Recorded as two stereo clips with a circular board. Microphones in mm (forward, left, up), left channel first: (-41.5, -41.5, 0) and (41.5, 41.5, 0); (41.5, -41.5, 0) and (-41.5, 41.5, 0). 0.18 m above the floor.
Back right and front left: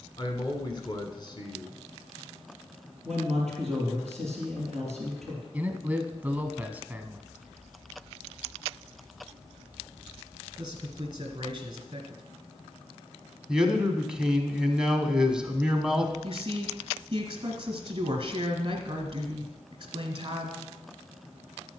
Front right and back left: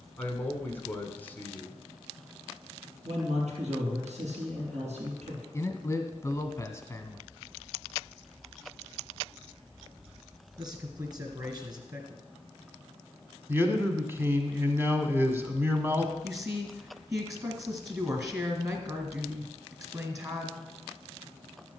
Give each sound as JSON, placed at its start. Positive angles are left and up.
{"t": 0.2, "sound": "a man speaking", "azimuth_deg": -110, "distance_m": 1.5}
{"t": 3.0, "sound": "a man speaking", "azimuth_deg": 140, "distance_m": 4.5}
{"t": 5.5, "sound": "a man speaking", "azimuth_deg": -20, "distance_m": 1.0}
{"t": 10.6, "sound": "a man speaking", "azimuth_deg": 85, "distance_m": 2.0}
{"t": 13.5, "sound": "a man speaking", "azimuth_deg": 120, "distance_m": 1.1}
{"t": 16.2, "sound": "a woman speaking", "azimuth_deg": 80, "distance_m": 1.8}